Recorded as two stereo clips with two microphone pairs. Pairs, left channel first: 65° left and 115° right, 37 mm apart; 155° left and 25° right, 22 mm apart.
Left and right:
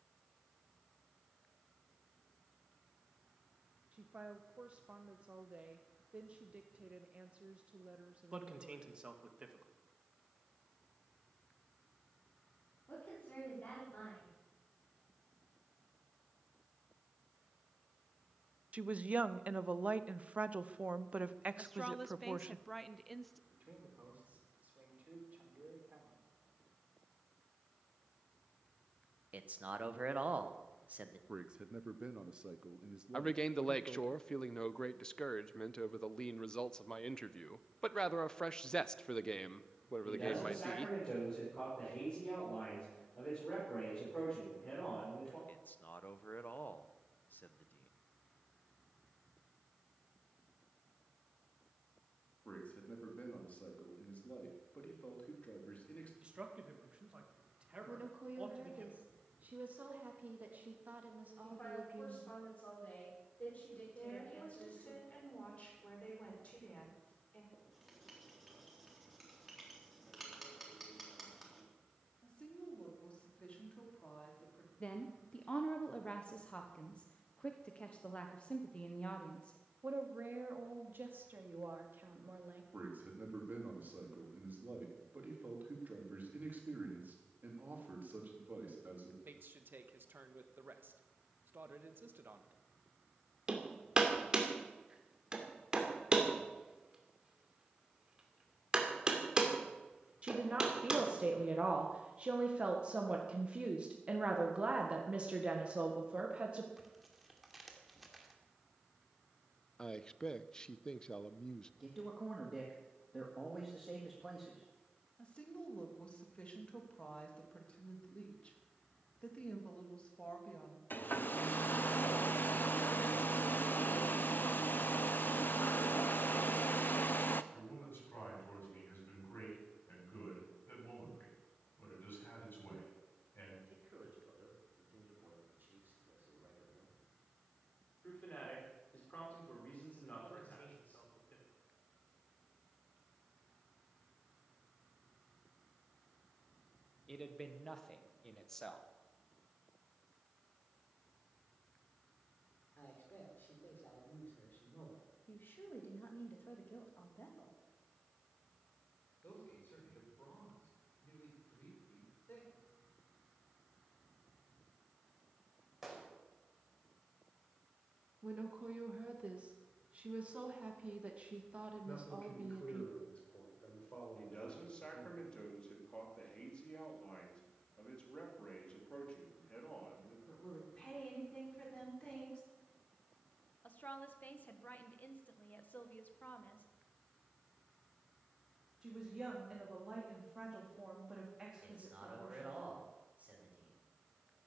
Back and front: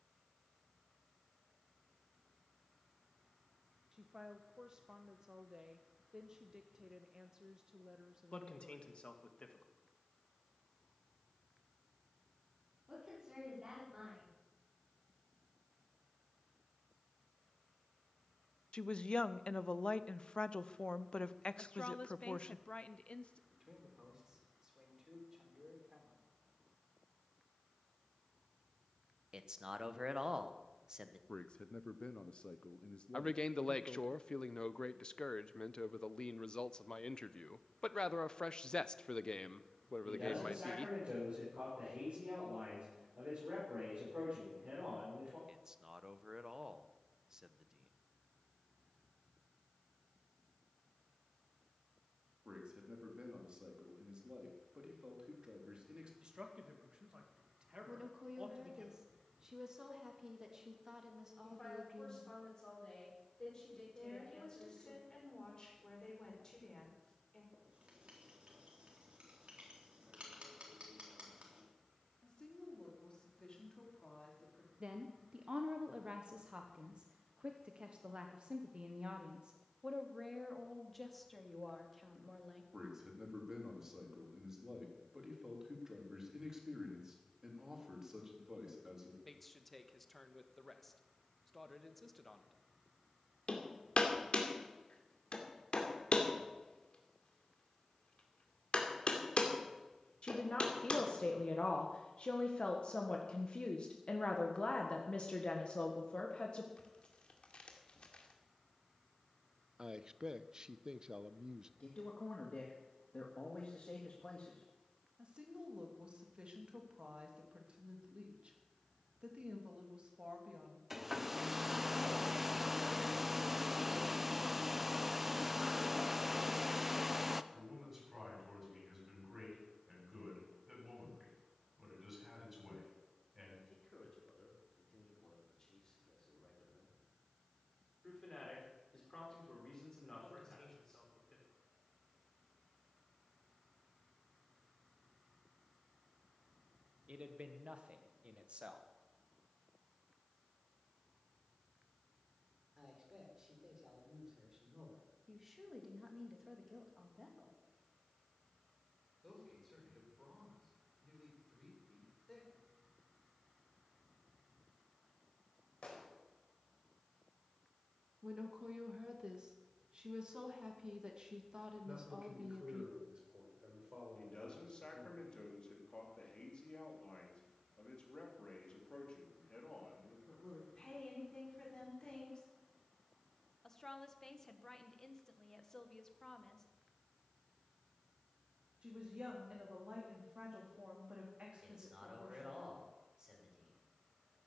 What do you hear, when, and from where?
3.9 s a woman speaking: 70° right, 0.8 m
8.3 s a man speaking: straight behind, 1.8 m
12.9 s a woman speaking: 35° left, 5 m
18.7 s a woman speaking: 170° right, 0.6 m
21.6 s a woman speaking: 145° left, 0.8 m
23.5 s a man speaking: 80° right, 4 m
29.3 s a man speaking: 70° right, 1.1 m
31.3 s a man speaking: straight behind, 0.6 m
33.1 s a man speaking: 125° left, 0.6 m
40.0 s a man speaking: straight ahead, 6.5 m
45.5 s a man speaking: 40° left, 0.9 m
52.5 s a man speaking: 20° left, 2.5 m
56.2 s a man speaking: 60° right, 2.5 m
57.9 s a woman speaking: 80° right, 2.5 m
61.4 s a woman speaking: 105° left, 5 m
64.0 s a woman speaking: 110° left, 5.5 m
67.5 s writing: 25° right, 3.5 m
72.2 s a woman speaking: 115° left, 4 m
74.8 s a woman speaking: 10° left, 1.2 m
79.8 s a woman speaking: 115° right, 2.5 m
82.7 s a man speaking: 85° right, 3.5 m
89.2 s a man speaking: 120° right, 1.4 m
93.5 s hammering: straight behind, 2.5 m
100.2 s a woman speaking: 170° right, 1.6 m
106.8 s tearing paper: 155° left, 2 m
109.8 s a man speaking: 10° left, 0.6 m
111.8 s a man speaking: 150° left, 1.9 m
115.2 s a woman speaking: 10° left, 3 m
120.9 s a hair dryer: 55° left, 0.6 m
127.5 s a man speaking: 55° left, 9.5 m
133.7 s a man speaking: 140° right, 4 m
138.0 s a man speaking: 105° left, 5 m
140.2 s a man speaking: 95° left, 5 m
147.1 s a man speaking: 10° right, 1.5 m
152.8 s a man speaking: 40° left, 5 m
155.3 s a woman speaking: 60° left, 3 m
159.2 s a man speaking: 80° left, 6 m
165.8 s a gunshot: 160° left, 5 m
168.2 s a woman speaking: 65° right, 2 m
171.8 s a man speaking: 15° left, 6 m
174.2 s a man speaking: 120° left, 3.5 m
180.3 s a woman speaking: 115° left, 5 m
183.6 s a woman speaking: 95° left, 1.6 m
188.8 s a woman speaking: 35° right, 3 m
191.6 s a man speaking: 70° right, 4.5 m